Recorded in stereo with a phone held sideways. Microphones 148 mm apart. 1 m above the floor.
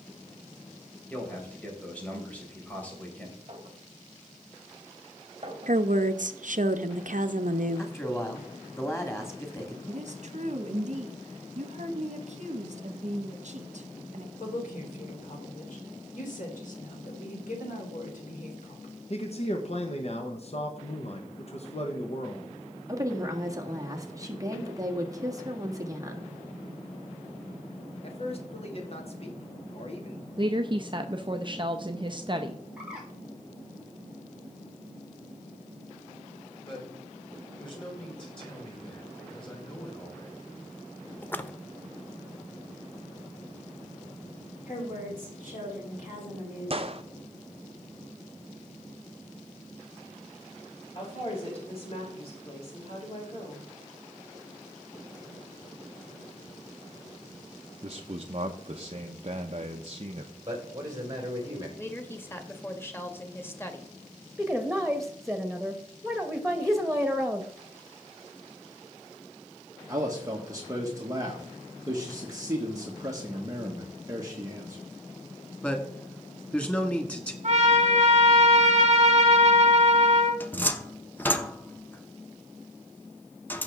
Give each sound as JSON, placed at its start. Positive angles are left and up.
{"t": 1.1, "sound": "a man speaking", "side_deg": 10, "distance_m": 4.0}
{"t": 3.5, "sound": "a clink", "side_deg": -40, "distance_m": 3.0}
{"t": 5.7, "sound": "a woman speaking", "side_deg": -70, "distance_m": 0.8}
{"t": 7.8, "sound": "a man speaking", "side_deg": 20, "distance_m": 1.9}
{"t": 9.9, "sound": "a woman speaking", "side_deg": -60, "distance_m": 1.4}
{"t": 14.4, "sound": "a woman speaking", "side_deg": 70, "distance_m": 3.5}
{"t": 19.1, "sound": "a man speaking", "side_deg": 50, "distance_m": 1.2}
{"t": 22.9, "sound": "a woman speaking", "side_deg": -25, "distance_m": 1.8}
{"t": 28.0, "sound": "a man speaking", "side_deg": 45, "distance_m": 2.0}
{"t": 30.4, "sound": "a woman speaking", "side_deg": -35, "distance_m": 0.6}
{"t": 32.8, "sound": "a bird", "side_deg": -10, "distance_m": 3.0}
{"t": 36.7, "sound": "a man speaking", "side_deg": 40, "distance_m": 3.5}
{"t": 41.2, "sound": "a splash", "side_deg": 15, "distance_m": 0.7}
{"t": 44.7, "sound": "a woman speaking", "side_deg": 75, "distance_m": 6.5}
{"t": 46.7, "sound": "a gunshot", "side_deg": -45, "distance_m": 0.7}
{"t": 51.0, "sound": "a woman speaking", "side_deg": 45, "distance_m": 4.5}
{"t": 57.8, "sound": "a man speaking", "side_deg": -45, "distance_m": 0.7}
{"t": 60.5, "sound": "a man speaking", "side_deg": -30, "distance_m": 4.5}
{"t": 61.8, "sound": "a woman speaking", "side_deg": 15, "distance_m": 1.4}
{"t": 64.4, "sound": "a woman speaking", "side_deg": 0, "distance_m": 1.1}
{"t": 69.9, "sound": "a man speaking", "side_deg": -25, "distance_m": 1.4}
{"t": 75.6, "sound": "a man speaking", "side_deg": 10, "distance_m": 1.8}
{"t": 77.4, "sound": "a trumpet", "side_deg": -50, "distance_m": 2.5}
{"t": 80.4, "sound": "a cupboard door", "side_deg": 15, "distance_m": 0.9}